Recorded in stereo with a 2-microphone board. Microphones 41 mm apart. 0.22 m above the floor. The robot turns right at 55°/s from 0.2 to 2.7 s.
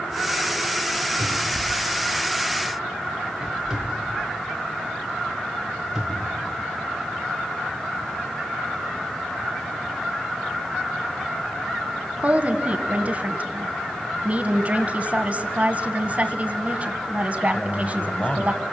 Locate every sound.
1.2 s a cupboard door: 75° right (ahead or behind), 3 m; by 6.3 s 10° right (ahead or behind), 3 m
12.2 s a woman speaking: 35° right (ahead or behind), 1.4 m
17.5 s a man speaking: 25° left (ahead or behind), 1.3 m